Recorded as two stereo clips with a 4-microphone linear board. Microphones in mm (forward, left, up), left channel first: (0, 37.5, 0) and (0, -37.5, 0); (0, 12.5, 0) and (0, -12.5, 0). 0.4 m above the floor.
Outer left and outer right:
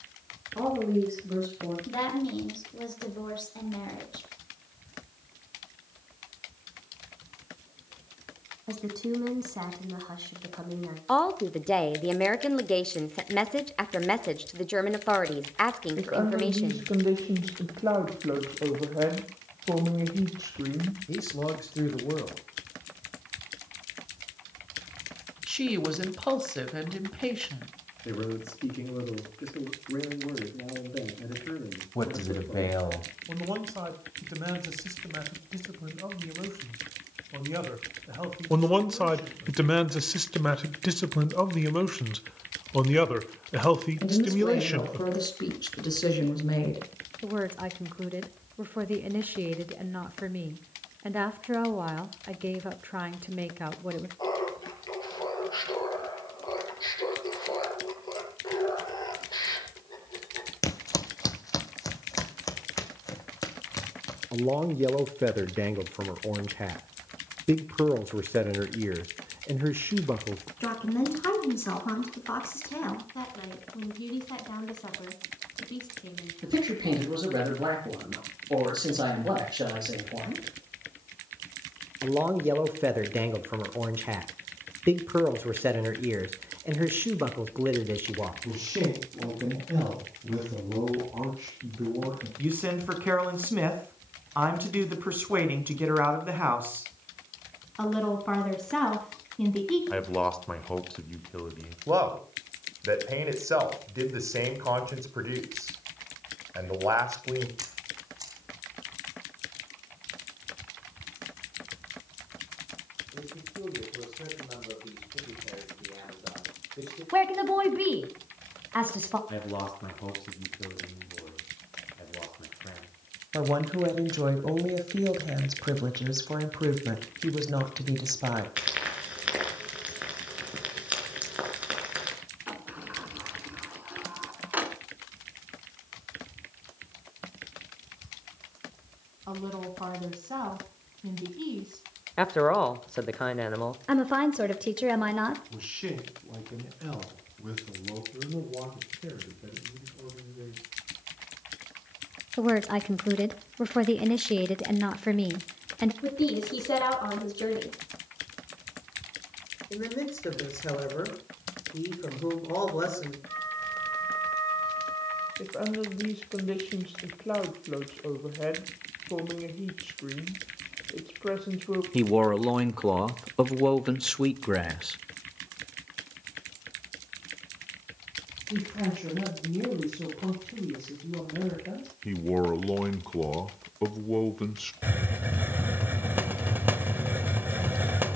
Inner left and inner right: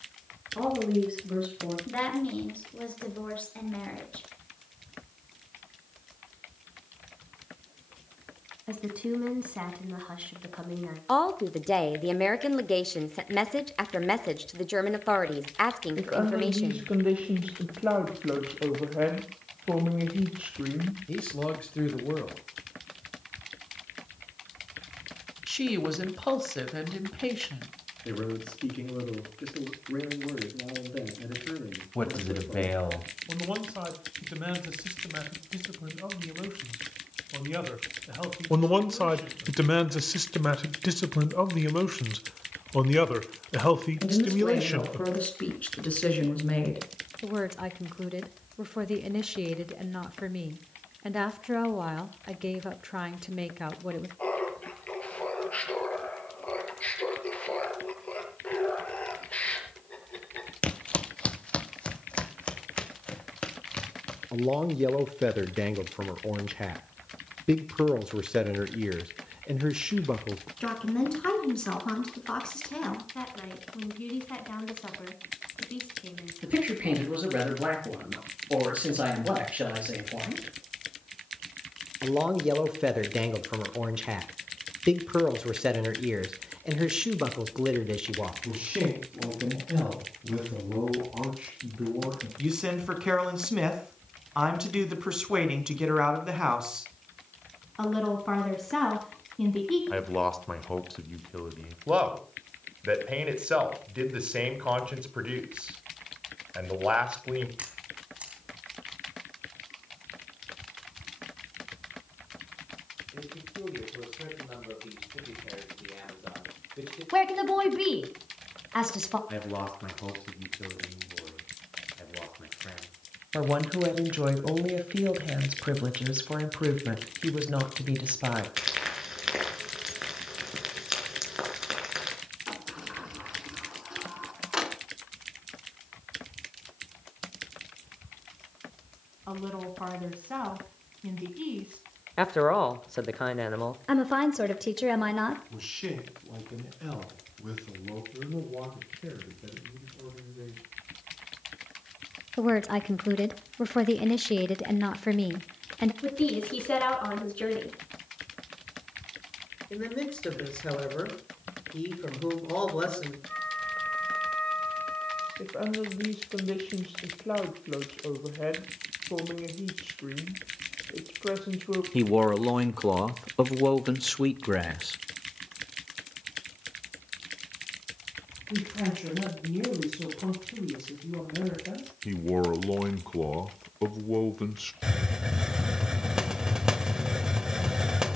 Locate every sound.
0.6 s a woman speaking: 35° right (ahead or behind), 6 m; by 1.8 s 50° right (ahead or behind), 6.5 m
1.9 s a woman speaking: 70° left (ahead or behind), 6.5 m
8.7 s a woman speaking: 65° right (ahead or behind), 2.5 m
11.1 s a woman speaking: 10° left (ahead or behind), 1.1 m
16.0 s a woman speaking: 55° right (ahead or behind), 2 m
21.1 s a man speaking: 50° left (ahead or behind), 2 m
25.5 s a woman speaking: 10° right (ahead or behind), 2.5 m
28.1 s a man speaking: 40° left (ahead or behind), 6 m
31.9 s a man speaking: 55° left (ahead or behind), 2.5 m
33.3 s a man speaking: 45° right (ahead or behind), 2.5 m
38.5 s a man speaking: 5° right (ahead or behind), 1.3 m
44.0 s a woman speaking: 65° left (ahead or behind), 4.5 m
47.2 s a woman speaking: 25° right (ahead or behind), 1.1 m
54.2 s laughter: 70° left (ahead or behind), 6.5 m
60.6 s footsteps: 50° left (ahead or behind), 0.5 m
64.3 s a man speaking: 35° right (ahead or behind), 0.8 m
70.6 s a woman speaking: 35° left (ahead or behind), 5.5 m
73.2 s a woman speaking: 70° left (ahead or behind), 4 m
76.4 s a man speaking: 70° right (ahead or behind), 7.5 m
82.0 s a man speaking: 30° right (ahead or behind), 1.4 m
88.4 s a man speaking: 45° right (ahead or behind), 8.5 m
92.4 s a man speaking: 25° right (ahead or behind), 3.5 m
97.8 s a woman speaking: 5° left (ahead or behind), 3 m
99.9 s a man speaking: 10° left (ahead or behind), 1.8 m
101.9 s a man speaking: 45° right (ahead or behind), 3 m
107.6 s a camera shutter: 55° right (ahead or behind), 3.5 m
113.1 s a man speaking: 60° right (ahead or behind), 10 m
117.1 s a woman speaking: 25° right (ahead or behind), 2.5 m
119.3 s a man speaking: 80° left, 7 m
123.3 s a woman speaking: 60° right (ahead or behind), 2.5 m
128.6 s frying: 15° right (ahead or behind), 4.5 m
132.5 s a sliding door: 25° right (ahead or behind), 1.7 m
139.3 s a woman speaking: 75° right (ahead or behind), 3.5 m
142.2 s a man speaking: 10° left (ahead or behind), 1.1 m
143.9 s a woman speaking: 15° right (ahead or behind), 1.1 m
145.5 s a man speaking: 15° right (ahead or behind), 5.5 m
148.1 s a man speaking: 35° right (ahead or behind), 8.5 m
152.4 s a woman speaking: 5° right (ahead or behind), 0.8 m
156.0 s a woman speaking: 60° left (ahead or behind), 5 m
159.7 s a man speaking: 45° left (ahead or behind), 5.5 m
163.3 s a flute: 60° left (ahead or behind), 3 m
165.4 s a woman speaking: 5° right (ahead or behind), 1.7 m
171.9 s a man speaking: 10° right (ahead or behind), 0.8 m
178.5 s a woman speaking: 40° right (ahead or behind), 7 m
182.1 s a man speaking: centre (ahead or behind), 0.9 m
184.8 s a hiss: 25° right (ahead or behind), 1.1 m